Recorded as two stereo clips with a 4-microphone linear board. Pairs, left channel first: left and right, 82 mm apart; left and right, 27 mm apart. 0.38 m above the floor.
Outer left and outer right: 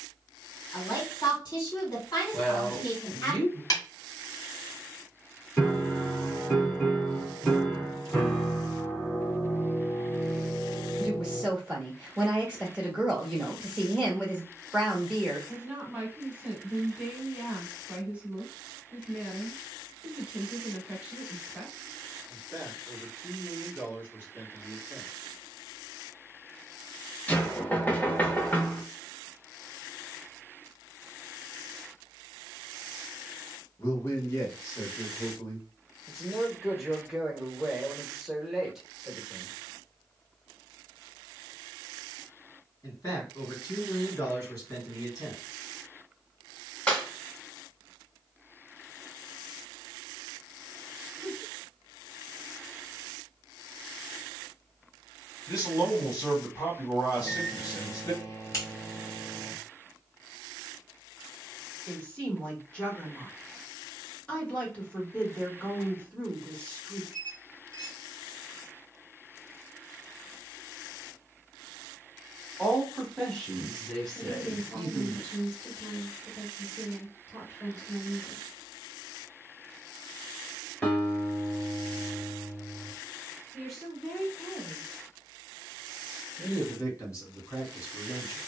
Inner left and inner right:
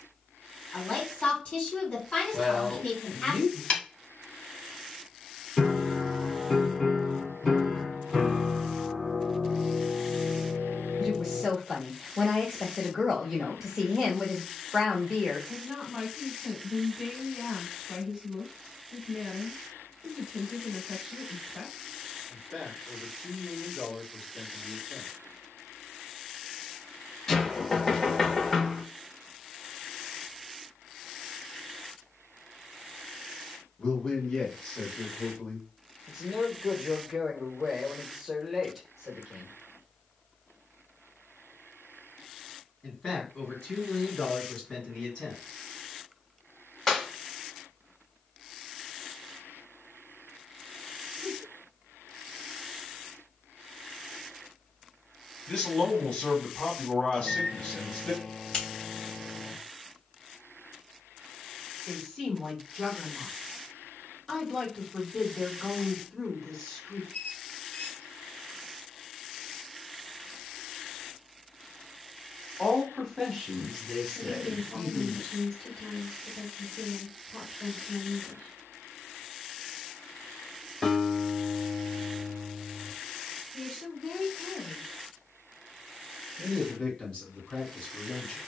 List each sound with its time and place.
0.7 s a woman speaking: 45° left (ahead or behind), 2 m
2.3 s a woman speaking: 10° left (ahead or behind), 1.6 m
3.7 s a snare drum: 50° left (ahead or behind), 0.8 m
5.6 s a piano: 5° left (ahead or behind), 1.5 m
11.0 s a woman speaking: 5° left (ahead or behind), 1.0 m
15.5 s a woman speaking: 15° right (ahead or behind), 1.1 m
22.3 s a man speaking: 25° left (ahead or behind), 1.6 m
27.3 s knocking: 20° left (ahead or behind), 0.6 m
33.8 s a man speaking: 30° left (ahead or behind), 0.9 m
36.1 s a man speaking: 5° right (ahead or behind), 1.1 m
42.8 s a man speaking: 45° left (ahead or behind), 2 m
46.9 s a clap: 15° left (ahead or behind), 1.5 m
51.2 s a giggle: 45° right (ahead or behind), 0.8 m
55.5 s a man speaking: 50° left (ahead or behind), 1.9 m
57.1 s a microwave: 35° left (ahead or behind), 0.8 m
58.5 s scissors: 40° left (ahead or behind), 1.8 m
61.9 s a woman speaking: 15° left (ahead or behind), 1.1 m
67.1 s a squeak: 75° left (ahead or behind), 1.1 m
72.6 s a woman speaking: 10° left (ahead or behind), 1.3 m
74.2 s a woman speaking: 25° left (ahead or behind), 1.7 m
80.8 s a guitar: 15° left (ahead or behind), 1.1 m
83.5 s a woman speaking: centre (ahead or behind), 1.1 m
86.4 s a man speaking: 35° left (ahead or behind), 1.7 m